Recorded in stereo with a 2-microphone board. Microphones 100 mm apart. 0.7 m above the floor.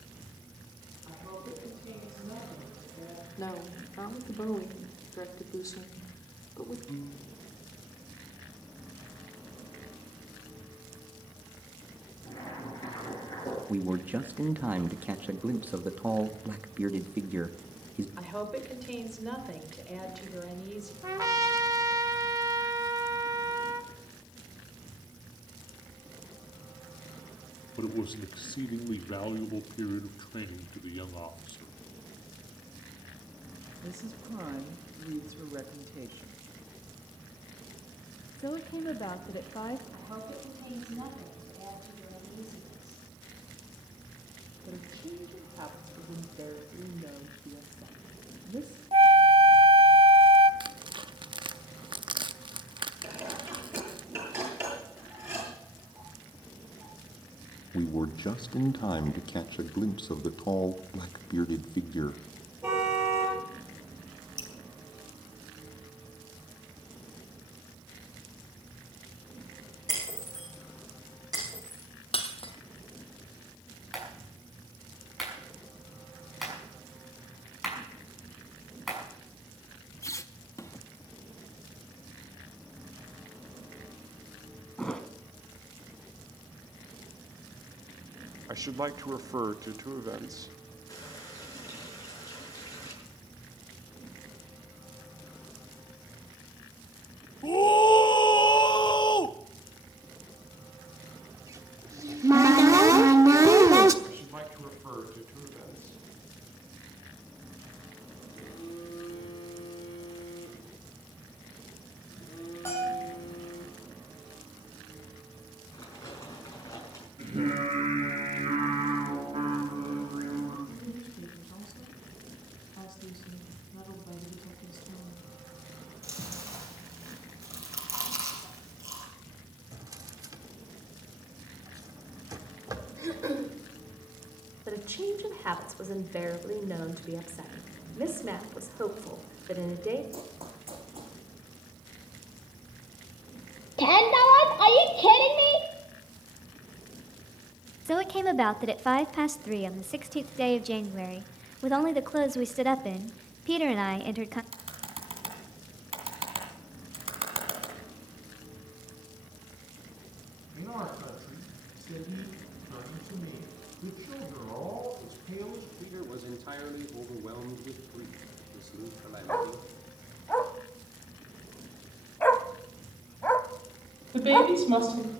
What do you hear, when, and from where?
1.1 s a woman speaking: 45° right (ahead or behind), 7 m
3.4 s a woman speaking: 35° left (ahead or behind), 1.7 m
6.9 s a piano: 40° left (ahead or behind), 1.2 m
12.2 s boiling: 40° left (ahead or behind), 6.5 m
13.7 s a man speaking: 15° right (ahead or behind), 0.9 m
18.2 s a woman speaking: centre (ahead or behind), 2 m
21.0 s a trumpet: 35° right (ahead or behind), 1.5 m
27.8 s a man speaking: 50° left (ahead or behind), 1.1 m
33.8 s a woman speaking: 30° right (ahead or behind), 1.0 m
38.4 s a woman speaking: 45° left (ahead or behind), 0.7 m
39.9 s a woman speaking: 35° right (ahead or behind), 6.5 m
44.7 s a woman speaking: 45° right (ahead or behind), 1.3 m
48.9 s a flute: 75° right (ahead or behind), 0.7 m
50.6 s tearing paper: 55° right (ahead or behind), 0.7 m
53.0 s dishes clattering: 30° right (ahead or behind), 8.5 m
57.7 s a man speaking: 50° left (ahead or behind), 0.9 m
62.6 s a car horn: 30° right (ahead or behind), 8 m
64.4 s dripping: 50° left (ahead or behind), 2.5 m
69.9 s breaking glass: 40° right (ahead or behind), 7.5 m
72.1 s breaking glass: 75° left (ahead or behind), 2 m
73.9 s a clap: centre (ahead or behind), 6.5 m
80.0 s a squeak: 30° left (ahead or behind), 0.6 m
84.8 s a thud: 10° left (ahead or behind), 1.5 m
88.5 s a man speaking: 40° right (ahead or behind), 0.7 m
90.9 s a running tap: 35° left (ahead or behind), 7 m
97.4 s a scream: 50° left (ahead or behind), 0.7 m
101.3 s a cupboard door: 30° right (ahead or behind), 1.0 m
104.0 s a man speaking: 25° right (ahead or behind), 4.5 m
108.3 s a phone buzzing: 45° left (ahead or behind), 3.5 m
112.7 s a bell: 25° left (ahead or behind), 7.5 m
115.7 s crumpling: 35° left (ahead or behind), 7 m
117.2 s singing: 75° right (ahead or behind), 8.5 m
120.7 s a woman speaking: 50° left (ahead or behind), 6 m
126.0 s chewing: 30° right (ahead or behind), 5 m
129.7 s a drawer: 40° right (ahead or behind), 1.2 m
133.0 s throat clearing: 35° right (ahead or behind), 2.5 m
134.7 s a woman speaking: 25° right (ahead or behind), 2 m
140.1 s running footsteps: 75° right (ahead or behind), 3 m; by 141.2 s 70° right (ahead or behind), 3.5 m
143.8 s a shout: 45° left (ahead or behind), 0.8 m
147.8 s a woman speaking: centre (ahead or behind), 0.6 m
154.5 s typing on a keyboard: 85° right, 2.5 m
160.5 s a man speaking: 40° right (ahead or behind), 6 m
165.8 s a man speaking: 45° right (ahead or behind), 1.9 m
169.3 s a dog barking: 20° left (ahead or behind), 1.0 m
174.1 s a woman speaking: 80° right, 4 m